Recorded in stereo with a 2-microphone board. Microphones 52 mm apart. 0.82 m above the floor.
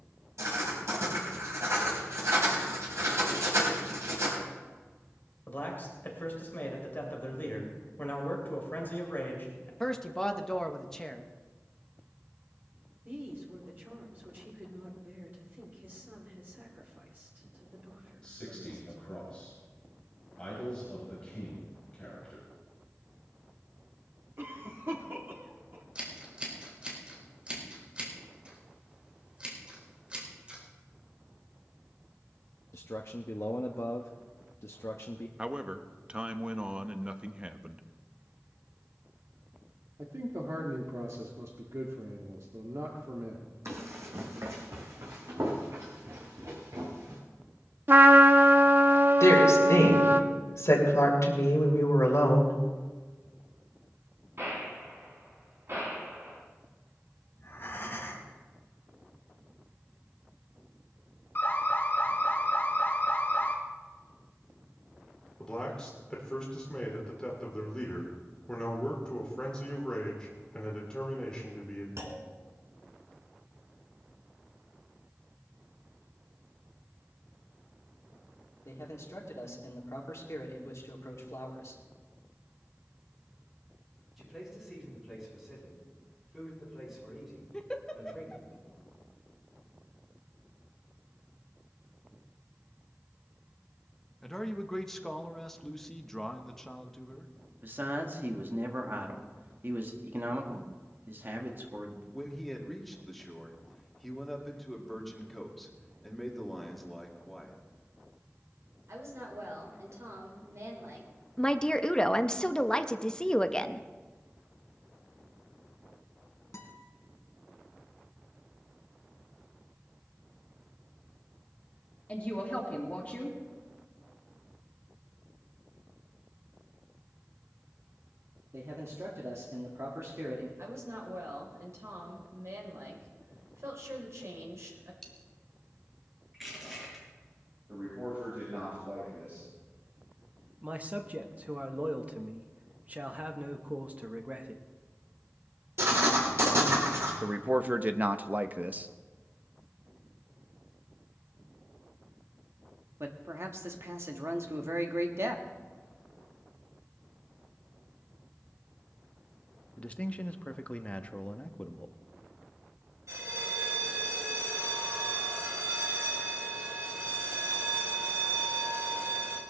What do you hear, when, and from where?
0.4 s writing: 65° right (ahead or behind), 4 m
5.5 s a man speaking: 40° left (ahead or behind), 3 m
9.8 s a man speaking: 10° left (ahead or behind), 1.0 m
13.1 s a woman speaking: 40° right (ahead or behind), 3 m
18.2 s a man speaking: 20° left (ahead or behind), 4 m
24.4 s a cough: 50° right (ahead or behind), 2.5 m
25.9 s scissors: 25° right (ahead or behind), 3.5 m
32.7 s a man speaking: 60° left (ahead or behind), 0.7 m
35.4 s a man speaking: 20° right (ahead or behind), 0.8 m
40.0 s a man speaking: 75° right (ahead or behind), 1.5 m
43.6 s running footsteps: 65° right (ahead or behind), 2.5 m; by 47.2 s 85° right, 6 m
47.9 s a trumpet: 45° right (ahead or behind), 0.8 m
49.2 s a woman speaking: 75° left (ahead or behind), 3 m
54.4 s a gunshot: 55° right (ahead or behind), 7.5 m
57.4 s breathing: 45° left (ahead or behind), 2.5 m
61.4 s an alarm: 40° left (ahead or behind), 1.6 m
65.4 s a man speaking: 15° left (ahead or behind), 2 m
72.0 s a clunk: 65° right (ahead or behind), 2 m
78.7 s a man speaking: 70° left (ahead or behind), 2.5 m
84.2 s a man speaking: 5° right (ahead or behind), 7.5 m
87.5 s a giggle: 15° left (ahead or behind), 1.0 m
94.2 s a man speaking: 5° left (ahead or behind), 0.9 m
97.6 s a man speaking: 45° right (ahead or behind), 1.5 m
102.1 s a man speaking: 5° left (ahead or behind), 1.9 m
108.9 s a woman speaking: 75° right (ahead or behind), 4 m
111.4 s a woman speaking: 15° left (ahead or behind), 0.7 m
116.5 s a guitar: 75° left (ahead or behind), 2.5 m
122.1 s a woman speaking: 25° left (ahead or behind), 1.9 m
128.5 s a man speaking: 65° right (ahead or behind), 1.8 m
130.6 s a woman speaking: 70° right (ahead or behind), 3.5 m
135.0 s a dropped coin: 5° left (ahead or behind), 2 m
136.3 s crushing: 5° right (ahead or behind), 6.5 m
137.7 s a man speaking: 40° right (ahead or behind), 4.5 m
140.6 s a man speaking: 30° right (ahead or behind), 1.0 m
145.8 s writing: 60° right (ahead or behind), 3 m
147.2 s a man speaking: 35° right (ahead or behind), 0.6 m
153.0 s a man speaking: 60° right (ahead or behind), 1.3 m
159.8 s a man speaking: 25° left (ahead or behind), 0.8 m
163.1 s a bell: 80° right, 3 m